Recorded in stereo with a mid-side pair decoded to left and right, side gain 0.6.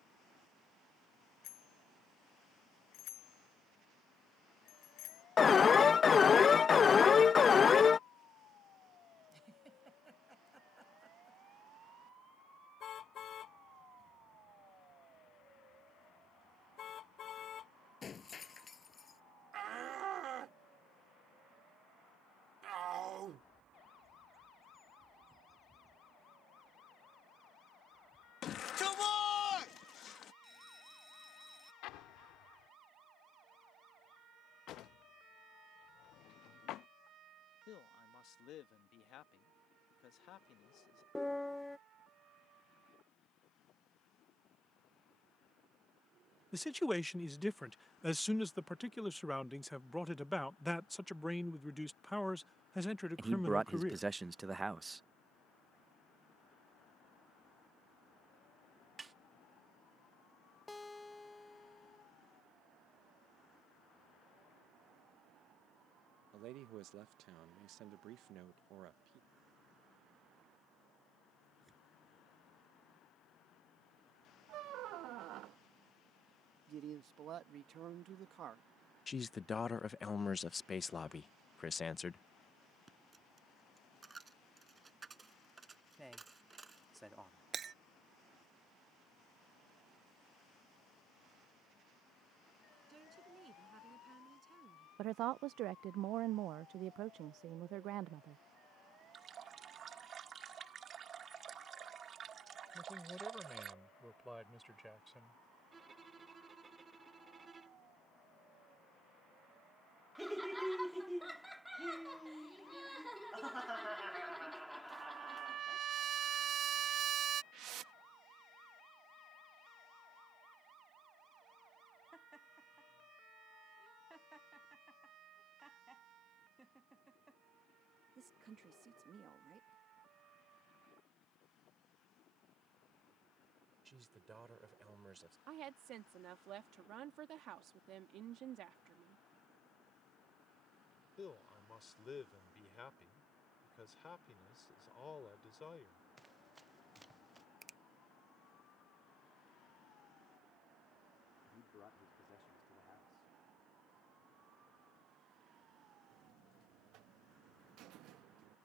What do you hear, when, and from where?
1.4 s a bicycle bell: 70° left
5.4 s an alarm: 30° left
9.3 s a giggle: 15° right
12.8 s a car horn: 45° left
18.0 s breaking glass: 30° left
19.5 s a shout: 55° right
23.3 s a bird: 5° left
28.4 s a shout: 50° left
30.4 s a bell: 5° right
31.8 s an explosion: 70° left
34.7 s a drawer: 60° left
37.7 s a man speaking: 55° left
41.1 s a piano: 5° left
46.5 s a man speaking: straight ahead
53.2 s a man speaking: 20° right
59.0 s a snare drum: 30° right
60.7 s a guitar: 10° left
66.3 s a man speaking: 65° right
71.6 s tearing paper: 25° right
74.5 s a squeak: 65° right
76.7 s a man speaking: 55° right
79.1 s a man speaking: 25° left
82.9 s a dropped coin: 25° right
86.0 s a man speaking: 5° right
87.5 s breaking glass: 40° right
92.9 s a woman speaking: 40° right
95.0 s a woman speaking: 65° right
99.1 s a running tap: 45° right
102.7 s a man speaking: 5° right
105.7 s a violin: 30° right
110.2 s laughter: 5° right
114.9 s a trumpet: 50° right
117.5 s a whoosh: 60° right
122.1 s laughter: 20° right
128.2 s a woman speaking: 45° right
133.8 s a man speaking: 25° right
135.5 s a woman speaking: 60° right
141.2 s a man speaking: 25° left
146.2 s running footsteps: 20° right
147.6 s a finger snap: 20° right
151.4 s a man speaking: 45° left
156.1 s a buzzer: 70° right